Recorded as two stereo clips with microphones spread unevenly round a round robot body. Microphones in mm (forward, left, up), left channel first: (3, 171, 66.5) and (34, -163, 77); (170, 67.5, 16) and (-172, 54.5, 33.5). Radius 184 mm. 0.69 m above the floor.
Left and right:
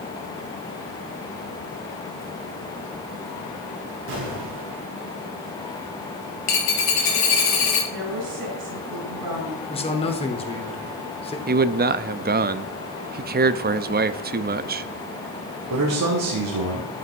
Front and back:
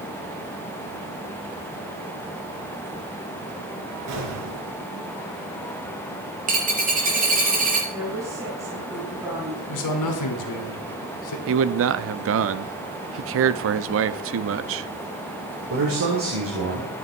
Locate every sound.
4.1 s an explosion: 135° right, 6.5 m
6.5 s a dropped coin: 115° left, 4.5 m
7.9 s a woman speaking: 95° right, 4.5 m
9.7 s a man speaking: 25° left, 3 m
11.5 s a man speaking: 140° right, 0.6 m
15.7 s a man speaking: 125° right, 2.5 m